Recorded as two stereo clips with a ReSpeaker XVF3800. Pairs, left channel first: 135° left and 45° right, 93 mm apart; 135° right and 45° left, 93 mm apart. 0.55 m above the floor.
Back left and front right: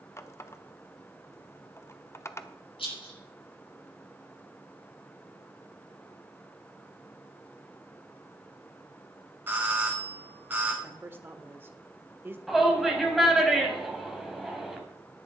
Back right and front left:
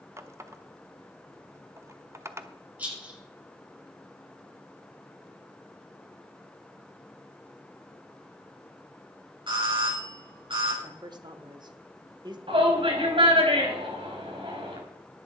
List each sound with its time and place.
0.2 s a running tap: 90° left, 0.8 m
2.8 s a rattle: 115° left, 6.5 m
9.5 s a doorbell: 25° left, 4.5 m
10.8 s a man speaking: 20° left, 1.3 m
12.5 s a shout: 40° left, 4 m